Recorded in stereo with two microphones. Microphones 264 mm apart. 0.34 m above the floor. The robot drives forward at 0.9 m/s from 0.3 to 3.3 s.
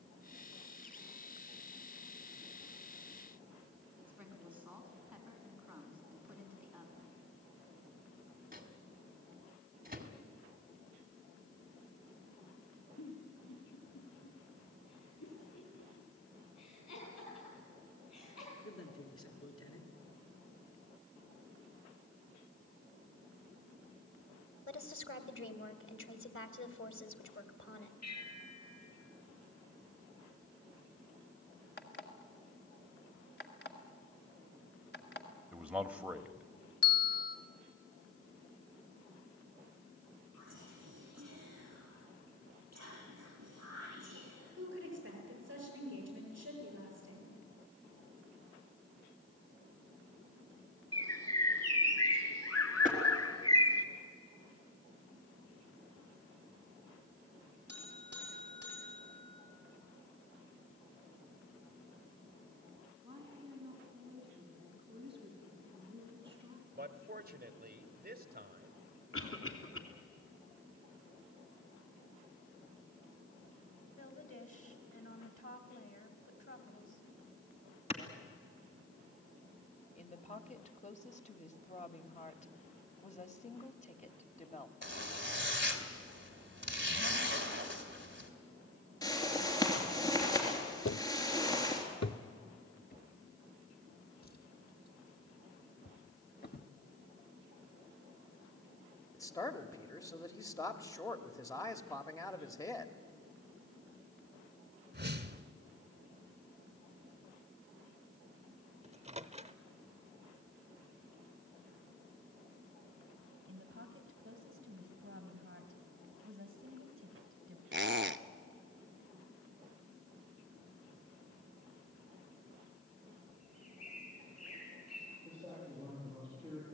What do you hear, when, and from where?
4.1 s a woman speaking: 5° right (ahead or behind), 4 m
8.5 s a microwave: 35° right (ahead or behind), 2 m
13.0 s a giggle: 80° left, 7.5 m
18.6 s a man speaking: 55° left (ahead or behind), 3.5 m
24.7 s a woman speaking: 50° left (ahead or behind), 2 m
28.0 s a bell: 85° left, 2.5 m
31.8 s an alarm clock: 40° left (ahead or behind), 1.7 m
35.5 s a man speaking: 5° right (ahead or behind), 1.2 m
36.8 s a bell: 35° left (ahead or behind), 1.7 m
40.3 s whispering: 75° right (ahead or behind), 9.5 m
44.6 s a woman speaking: 50° right (ahead or behind), 8 m
50.9 s a bird: 65° left (ahead or behind), 1.7 m
52.9 s tapping: 30° left (ahead or behind), 4.5 m
57.7 s a buzzer: 40° right (ahead or behind), 6 m
63.0 s a woman speaking: 20° right (ahead or behind), 4 m
66.8 s a man speaking: 35° right (ahead or behind), 1.6 m
69.1 s a cough: 55° left (ahead or behind), 3.5 m
74.0 s a woman speaking: 55° left (ahead or behind), 2.5 m
77.9 s a clap: 20° left (ahead or behind), 2.5 m
80.0 s a woman speaking: 25° left (ahead or behind), 1.5 m
84.8 s a zipper: 45° right (ahead or behind), 2.5 m
89.0 s a whoosh: 15° left (ahead or behind), 3 m
90.8 s footsteps: 55° left (ahead or behind), 0.6 m; by 92.2 s 75° left (ahead or behind), 1.4 m
92.9 s a drawer: 35° left (ahead or behind), 0.8 m
99.1 s a man speaking: 15° left (ahead or behind), 1.4 m
104.9 s a whoosh: 40° right (ahead or behind), 0.9 m
108.8 s a microwave: 25° right (ahead or behind), 0.7 m
113.5 s a woman speaking: 50° right (ahead or behind), 2 m
117.7 s a squeak: 45° right (ahead or behind), 0.7 m
123.3 s a bird: 85° left, 10 m
125.2 s a man speaking: 10° left (ahead or behind), 10 m